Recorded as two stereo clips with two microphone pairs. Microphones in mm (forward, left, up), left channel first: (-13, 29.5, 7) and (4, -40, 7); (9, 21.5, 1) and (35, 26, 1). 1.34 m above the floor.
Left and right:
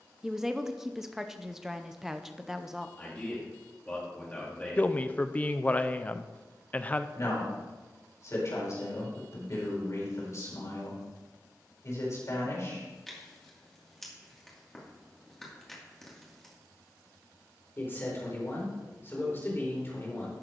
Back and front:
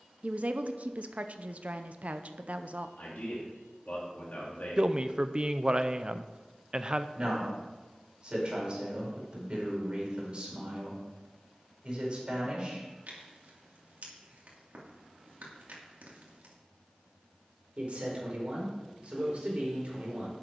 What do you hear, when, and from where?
0.2 s a woman speaking: 10° left, 0.6 m
3.0 s a man speaking: 175° left, 2.5 m
4.8 s a man speaking: 45° left, 0.6 m
7.2 s a man speaking: 60° left, 5 m
13.1 s tearing paper: 20° left, 3 m
17.8 s a man speaking: 45° left, 4.5 m